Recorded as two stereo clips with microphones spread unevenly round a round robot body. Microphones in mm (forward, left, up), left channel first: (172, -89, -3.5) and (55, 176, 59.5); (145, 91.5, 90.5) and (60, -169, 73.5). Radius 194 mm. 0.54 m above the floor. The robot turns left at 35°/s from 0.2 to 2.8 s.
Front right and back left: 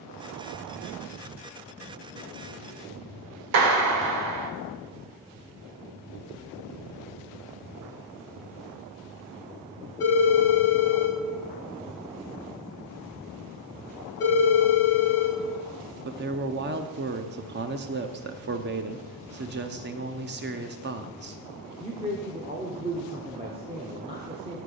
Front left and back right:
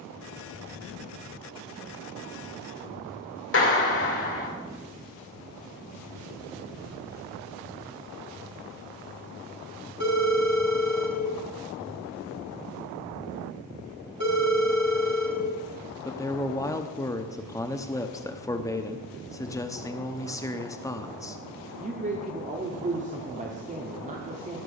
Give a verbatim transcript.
But there were wild words upon his lips that forbade it, suggesting only serious thoughts. You British people always do something by scandal, not for safety.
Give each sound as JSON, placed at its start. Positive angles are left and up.
{"t": 3.5, "sound": "a clap", "azimuth_deg": 120, "distance_m": 2.5}
{"t": 10.0, "sound": "a phone ringing", "azimuth_deg": -145, "distance_m": 2.5}
{"t": 16.1, "sound": "a man speaking", "azimuth_deg": 145, "distance_m": 0.9}
{"t": 21.8, "sound": "a man speaking", "azimuth_deg": -165, "distance_m": 1.2}